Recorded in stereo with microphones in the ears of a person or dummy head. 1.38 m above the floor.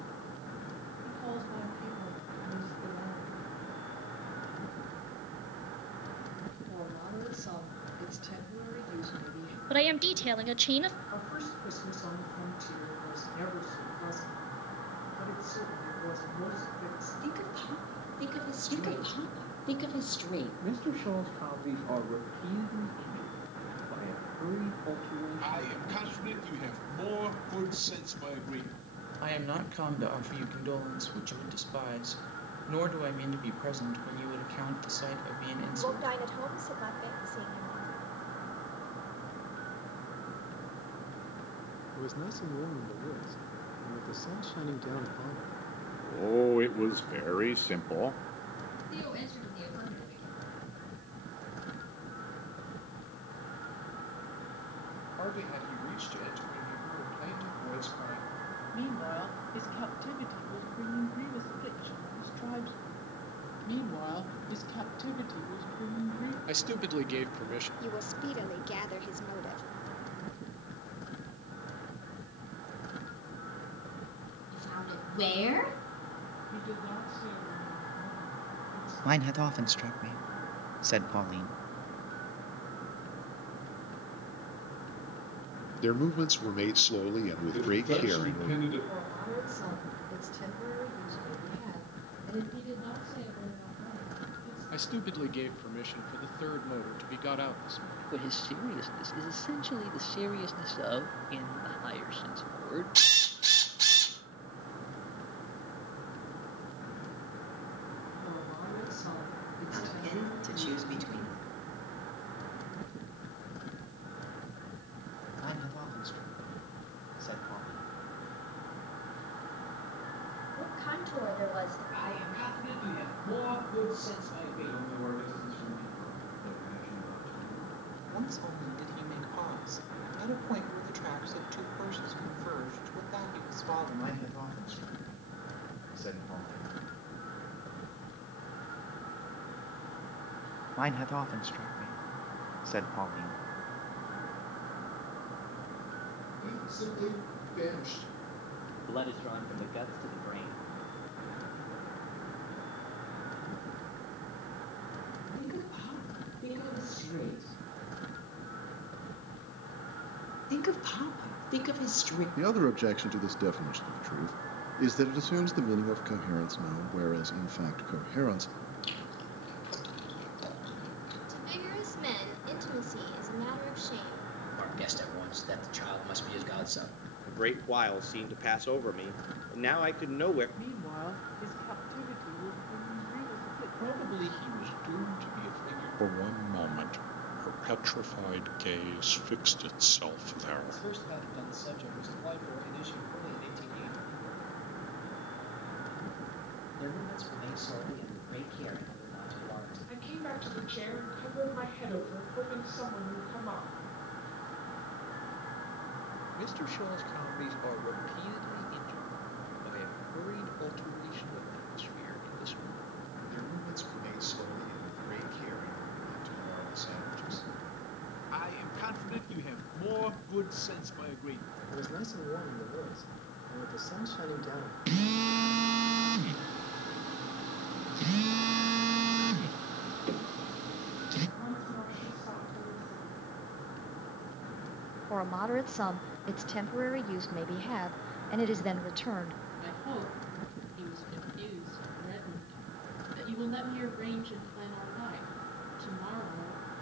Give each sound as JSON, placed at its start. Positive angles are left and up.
{"t": 1.0, "sound": "a woman speaking", "side_deg": -35, "distance_m": 3.5}
{"t": 6.7, "sound": "a woman speaking", "side_deg": -40, "distance_m": 6.5}
{"t": 9.7, "sound": "a woman speaking", "side_deg": -40, "distance_m": 0.6}
{"t": 11.1, "sound": "a woman speaking", "side_deg": 55, "distance_m": 4.5}
{"t": 17.2, "sound": "a woman speaking", "side_deg": -70, "distance_m": 4.5}
{"t": 18.7, "sound": "a woman speaking", "side_deg": 35, "distance_m": 1.8}
{"t": 20.6, "sound": "a man speaking", "side_deg": -35, "distance_m": 1.2}
{"t": 25.4, "sound": "a man speaking", "side_deg": -25, "distance_m": 2.5}
{"t": 29.2, "sound": "a woman speaking", "side_deg": -55, "distance_m": 1.5}
{"t": 35.8, "sound": "a woman speaking", "side_deg": -30, "distance_m": 1.3}
{"t": 42.0, "sound": "a man speaking", "side_deg": 30, "distance_m": 0.5}
{"t": 46.0, "sound": "a man speaking", "side_deg": 20, "distance_m": 0.6}
{"t": 48.9, "sound": "a woman speaking", "side_deg": 85, "distance_m": 6.0}
{"t": 55.2, "sound": "a man speaking", "side_deg": 30, "distance_m": 2.0}
{"t": 58.7, "sound": "a woman speaking", "side_deg": 15, "distance_m": 2.0}
{"t": 63.6, "sound": "a woman speaking", "side_deg": 25, "distance_m": 1.8}
{"t": 66.5, "sound": "a man speaking", "side_deg": -45, "distance_m": 0.9}
{"t": 67.8, "sound": "a woman speaking", "side_deg": 30, "distance_m": 0.5}
{"t": 74.5, "sound": "a woman speaking", "side_deg": 85, "distance_m": 3.0}
{"t": 76.5, "sound": "a woman speaking", "side_deg": 35, "distance_m": 5.0}
{"t": 79.0, "sound": "a man speaking", "side_deg": -45, "distance_m": 0.6}
{"t": 85.8, "sound": "a man speaking", "side_deg": 40, "distance_m": 0.7}
{"t": 87.5, "sound": "a man speaking", "side_deg": 55, "distance_m": 10.0}
{"t": 88.9, "sound": "a woman speaking", "side_deg": -5, "distance_m": 6.0}
{"t": 92.5, "sound": "a woman speaking", "side_deg": 50, "distance_m": 5.0}
{"t": 94.7, "sound": "a man speaking", "side_deg": 65, "distance_m": 0.8}
{"t": 98.1, "sound": "a man speaking", "side_deg": 10, "distance_m": 0.6}
{"t": 103.0, "sound": "a drill", "side_deg": -15, "distance_m": 2.0}
{"t": 108.2, "sound": "a woman speaking", "side_deg": 85, "distance_m": 4.0}
{"t": 109.7, "sound": "a man speaking", "side_deg": -85, "distance_m": 6.0}
{"t": 115.4, "sound": "a man speaking", "side_deg": 35, "distance_m": 2.5}
{"t": 120.6, "sound": "a woman speaking", "side_deg": 25, "distance_m": 7.0}
{"t": 121.9, "sound": "a man speaking", "side_deg": 55, "distance_m": 5.5}
{"t": 124.5, "sound": "a man speaking", "side_deg": 80, "distance_m": 4.5}
{"t": 128.1, "sound": "a woman speaking", "side_deg": -75, "distance_m": 2.0}
{"t": 134.0, "sound": "a man speaking", "side_deg": 30, "distance_m": 4.5}
{"t": 140.8, "sound": "a man speaking", "side_deg": 5, "distance_m": 0.6}
{"t": 146.4, "sound": "a woman speaking", "side_deg": 70, "distance_m": 9.5}
{"t": 148.9, "sound": "a man speaking", "side_deg": 35, "distance_m": 0.9}
{"t": 155.3, "sound": "a woman speaking", "side_deg": 45, "distance_m": 5.5}
{"t": 160.5, "sound": "a woman speaking", "side_deg": 70, "distance_m": 1.2}
{"t": 162.4, "sound": "a man speaking", "side_deg": -60, "distance_m": 0.5}
{"t": 168.8, "sound": "chewing", "side_deg": 35, "distance_m": 3.0}
{"t": 171.3, "sound": "a woman speaking", "side_deg": -70, "distance_m": 2.0}
{"t": 174.6, "sound": "a man speaking", "side_deg": -75, "distance_m": 2.5}
{"t": 177.3, "sound": "a man speaking", "side_deg": 30, "distance_m": 0.5}
{"t": 180.6, "sound": "a woman speaking", "side_deg": 10, "distance_m": 1.1}
{"t": 183.8, "sound": "a man speaking", "side_deg": -40, "distance_m": 1.6}
{"t": 186.0, "sound": "a man speaking", "side_deg": -85, "distance_m": 0.6}
{"t": 190.7, "sound": "a man speaking", "side_deg": 30, "distance_m": 2.0}
{"t": 196.8, "sound": "a man speaking", "side_deg": 25, "distance_m": 3.5}
{"t": 199.9, "sound": "a woman speaking", "side_deg": 10, "distance_m": 4.5}
{"t": 206.3, "sound": "a man speaking", "side_deg": 55, "distance_m": 0.9}
{"t": 213.3, "sound": "a man speaking", "side_deg": -70, "distance_m": 5.0}
{"t": 218.3, "sound": "a man speaking", "side_deg": 80, "distance_m": 0.5}
{"t": 221.7, "sound": "a man speaking", "side_deg": 30, "distance_m": 1.9}
{"t": 224.9, "sound": "a phone buzzing", "side_deg": -35, "distance_m": 0.6}
{"t": 231.4, "sound": "a woman speaking", "side_deg": 30, "distance_m": 5.0}
{"t": 235.1, "sound": "a woman speaking", "side_deg": 0, "distance_m": 0.5}
{"t": 239.6, "sound": "a woman speaking", "side_deg": -30, "distance_m": 7.5}